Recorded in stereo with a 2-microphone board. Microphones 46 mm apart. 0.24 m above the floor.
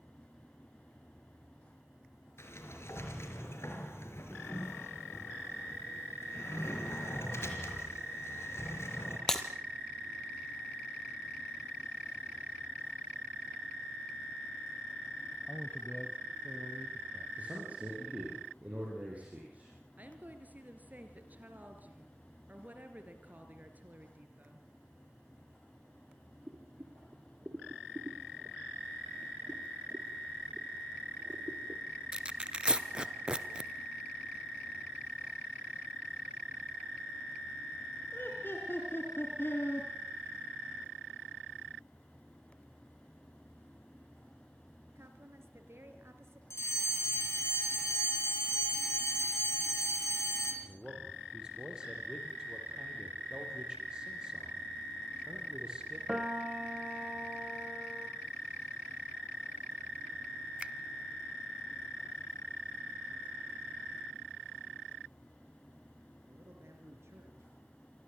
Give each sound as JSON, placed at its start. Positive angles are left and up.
{"t": 2.4, "sound": "a sliding door", "side_deg": 65, "distance_m": 5.0}
{"t": 9.3, "sound": "breaking glass", "side_deg": 10, "distance_m": 2.5}
{"t": 15.5, "sound": "a man speaking", "side_deg": 35, "distance_m": 1.4}
{"t": 17.4, "sound": "a man speaking", "side_deg": -30, "distance_m": 9.0}
{"t": 20.0, "sound": "a woman speaking", "side_deg": -35, "distance_m": 3.5}
{"t": 26.5, "sound": "boiling", "side_deg": -45, "distance_m": 3.0}
{"t": 32.1, "sound": "tearing paper", "side_deg": -20, "distance_m": 1.3}
{"t": 38.1, "sound": "laughter", "side_deg": 50, "distance_m": 3.5}
{"t": 45.0, "sound": "a woman speaking", "side_deg": -60, "distance_m": 4.0}
{"t": 46.5, "sound": "a fire alarm", "side_deg": 75, "distance_m": 8.5}
{"t": 50.6, "sound": "a man speaking", "side_deg": -15, "distance_m": 6.5}
{"t": 56.1, "sound": "a piano", "side_deg": -15, "distance_m": 2.5}
{"t": 60.6, "sound": "a finger snap", "side_deg": -25, "distance_m": 1.0}
{"t": 66.3, "sound": "a man speaking", "side_deg": -70, "distance_m": 4.5}